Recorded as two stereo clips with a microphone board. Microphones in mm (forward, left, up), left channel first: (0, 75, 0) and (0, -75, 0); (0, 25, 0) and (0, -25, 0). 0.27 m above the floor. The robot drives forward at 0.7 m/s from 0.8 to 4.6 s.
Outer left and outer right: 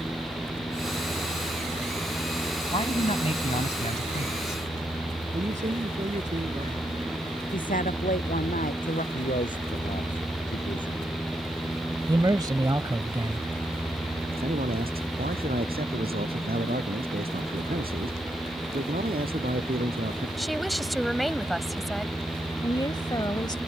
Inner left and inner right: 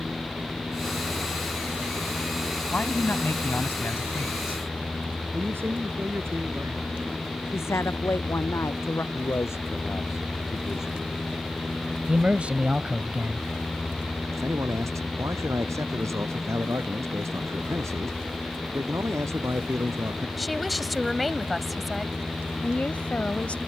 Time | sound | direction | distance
2.7 | a man speaking | 40° left (ahead or behind) | ?
5.3 | a man speaking | 50° right (ahead or behind) | ?
7.5 | a woman speaking | 65° left (ahead or behind) | ?
9.1 | a man speaking | 60° left (ahead or behind) | ?
12.1 | a man speaking | 25° right (ahead or behind) | ?
14.3 | a man speaking | 80° right | ?
20.4 | a woman speaking | centre (ahead or behind) | ?
22.6 | a woman speaking | 25° left (ahead or behind) | ?